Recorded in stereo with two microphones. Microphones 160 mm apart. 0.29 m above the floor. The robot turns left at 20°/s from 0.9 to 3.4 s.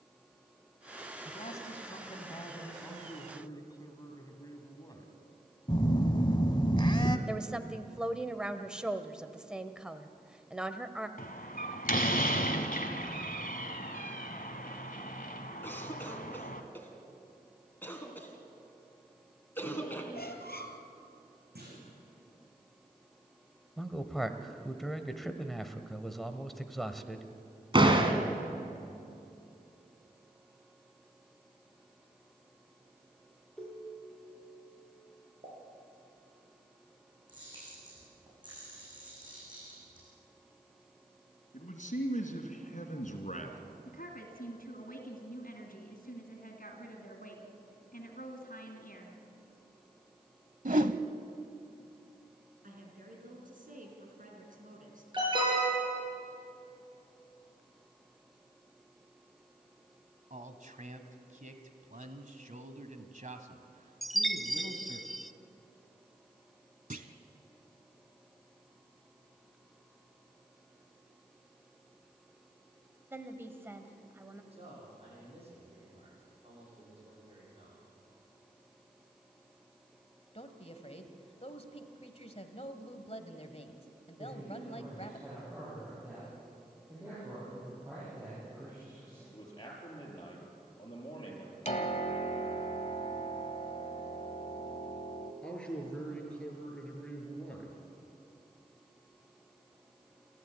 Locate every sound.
1.2 s a man speaking: 45° left (ahead or behind), 2.5 m; by 2.7 s 25° left (ahead or behind), 2.5 m
2.8 s a man speaking: 15° left (ahead or behind), 2.5 m; by 5.2 s 25° left (ahead or behind), 2.5 m
5.7 s a phone buzzing: 30° left (ahead or behind), 1.0 m
7.3 s a woman speaking: 5° right (ahead or behind), 0.9 m
11.2 s a door slam: 65° left (ahead or behind), 1.6 m
15.6 s a cough: 15° left (ahead or behind), 3.5 m
20.1 s a squeak: 90° left, 1.4 m
21.6 s a clunk: 85° right, 7.5 m
23.8 s a man speaking: centre (ahead or behind), 1.1 m
27.7 s a door slam: 30° right (ahead or behind), 1.8 m
33.6 s a ringtone: centre (ahead or behind), 4 m
35.4 s a pop: 45° right (ahead or behind), 6 m
37.3 s a camera shutter: 30° right (ahead or behind), 8.5 m
41.5 s a man speaking: 50° left (ahead or behind), 2.5 m
43.9 s a woman speaking: 65° left (ahead or behind), 2.5 m
50.6 s a whoosh: 60° right (ahead or behind), 0.7 m
52.6 s a woman speaking: 60° right (ahead or behind), 4.5 m
55.1 s an alarm: 30° right (ahead or behind), 6.5 m
60.3 s a man speaking: 55° right (ahead or behind), 1.6 m
64.0 s a chime: centre (ahead or behind), 0.6 m
66.9 s a clunk: 55° right (ahead or behind), 1.1 m
73.1 s a woman speaking: 15° right (ahead or behind), 1.7 m
74.5 s a man speaking: 40° right (ahead or behind), 10 m
80.3 s a woman speaking: 40° left (ahead or behind), 1.6 m
84.2 s a man speaking: 20° right (ahead or behind), 10 m
89.3 s a man speaking: 25° left (ahead or behind), 5.5 m
91.7 s a piano: 45° left (ahead or behind), 1.3 m
95.4 s a man speaking: 5° left (ahead or behind), 4.5 m